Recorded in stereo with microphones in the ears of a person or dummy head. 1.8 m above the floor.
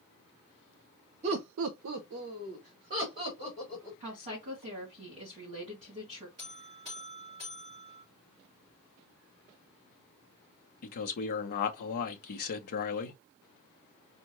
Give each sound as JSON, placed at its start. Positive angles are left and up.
{"t": 1.2, "sound": "laughter", "side_deg": -35, "distance_m": 0.6}
{"t": 4.0, "sound": "a woman speaking", "side_deg": -35, "distance_m": 3.0}
{"t": 6.4, "sound": "a buzzer", "side_deg": -35, "distance_m": 3.0}
{"t": 10.8, "sound": "a man speaking", "side_deg": 45, "distance_m": 0.6}